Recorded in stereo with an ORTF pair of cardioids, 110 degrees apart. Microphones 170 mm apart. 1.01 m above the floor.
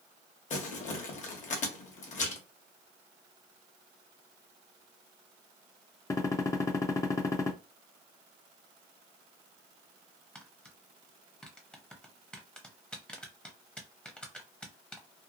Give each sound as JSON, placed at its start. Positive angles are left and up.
{"t": 0.5, "sound": "crumpling", "azimuth_deg": 45, "distance_m": 1.1}
{"t": 6.1, "sound": "a gunshot", "azimuth_deg": 20, "distance_m": 0.5}
{"t": 10.3, "sound": "tapping", "azimuth_deg": 5, "distance_m": 0.8}